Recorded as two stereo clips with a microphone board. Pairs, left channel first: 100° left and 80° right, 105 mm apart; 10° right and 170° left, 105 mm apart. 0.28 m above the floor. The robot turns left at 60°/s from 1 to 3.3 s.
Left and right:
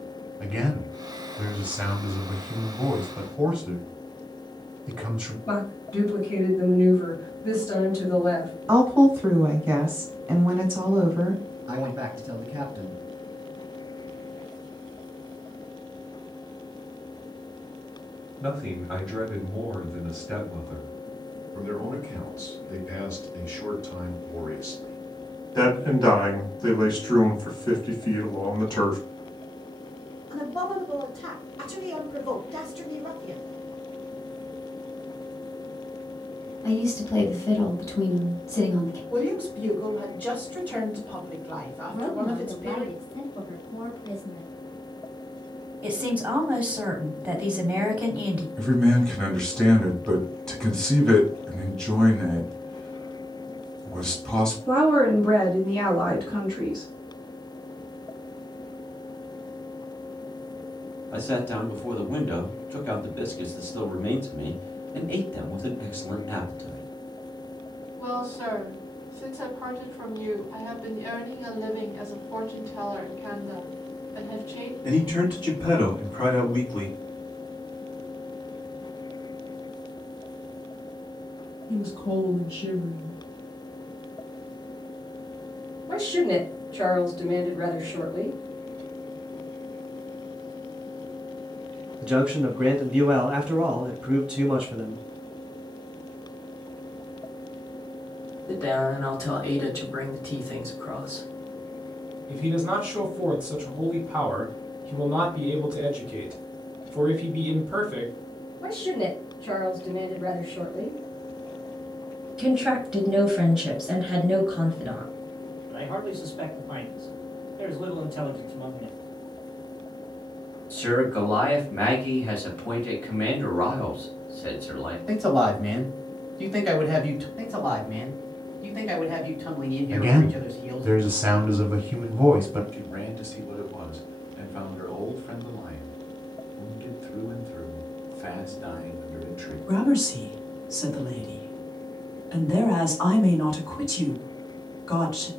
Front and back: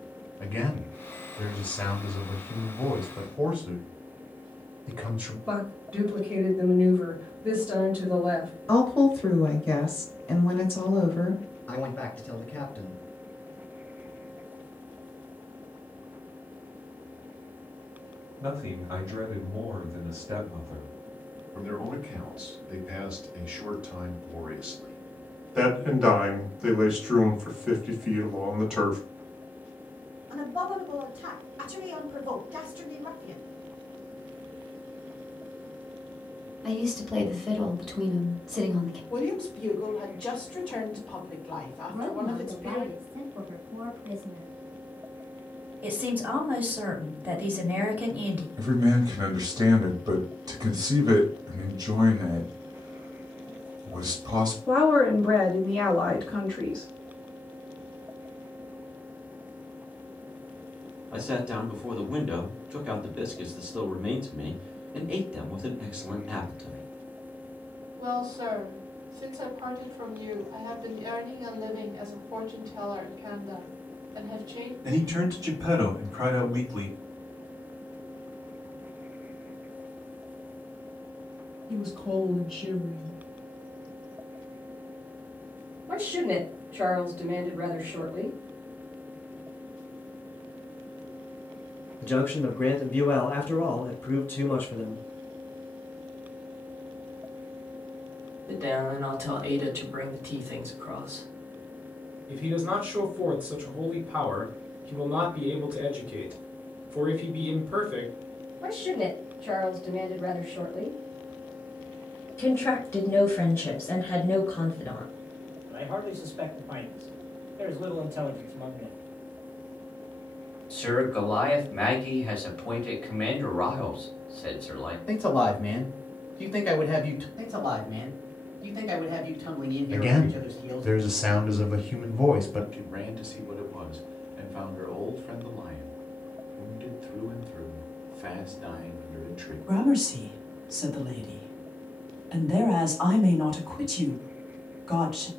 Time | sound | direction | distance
0.4 | a man speaking | straight ahead | 0.9 m
5.5 | a woman speaking | 105° left | 1.5 m
8.7 | a woman speaking | 20° right | 0.9 m
11.7 | a man speaking | 65° right | 1.5 m
18.4 | a man speaking | 175° right | 1.2 m
21.5 | a man speaking | 100° left | 1.6 m
25.6 | a man speaking | 85° left | 1.3 m
30.3 | a woman speaking | 100° left | 1.9 m
36.6 | a woman speaking | 75° left | 1.1 m
39.1 | a woman speaking | 55° left | 1.1 m
41.9 | a woman speaking | 120° left | 2 m
45.8 | a woman speaking | 140° right | 1.0 m
48.6 | a man speaking | straight behind | 1.1 m
54.7 | a woman speaking | 65° left | 1.3 m
61.1 | a man speaking | 105° left | 0.9 m
68.0 | a woman speaking | 145° left | 1.6 m
74.8 | a man speaking | 125° left | 1.9 m
81.7 | a woman speaking | 90° left | 1.1 m
85.9 | a woman speaking | 110° left | 1.9 m
92.0 | a man speaking | 20° right | 0.9 m
98.5 | a man speaking | 125° left | 1.9 m
102.3 | a man speaking | 140° right | 1.3 m
108.6 | a woman speaking | 85° left | 1.4 m
112.4 | a woman speaking | straight ahead | 1.3 m
115.7 | a man speaking | 115° left | 1.8 m
120.7 | a man speaking | 55° left | 1.3 m
125.1 | a man speaking | 10° left | 1.0 m
127.4 | a man speaking | 160° left | 2.0 m
129.9 | a man speaking | 110° right | 0.9 m
132.7 | a man speaking | 105° left | 1.1 m
139.7 | a woman speaking | 80° left | 1.7 m